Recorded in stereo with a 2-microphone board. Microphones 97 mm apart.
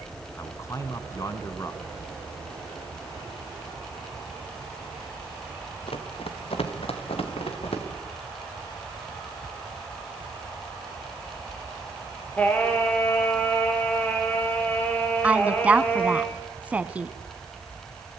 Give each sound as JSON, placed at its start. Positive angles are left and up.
{"t": 0.4, "sound": "a man speaking", "side_deg": 35, "distance_m": 2.0}
{"t": 5.9, "sound": "running footsteps", "side_deg": 75, "distance_m": 3.5}
{"t": 12.4, "sound": "singing", "side_deg": 15, "distance_m": 7.5}
{"t": 15.2, "sound": "a woman speaking", "side_deg": -15, "distance_m": 1.2}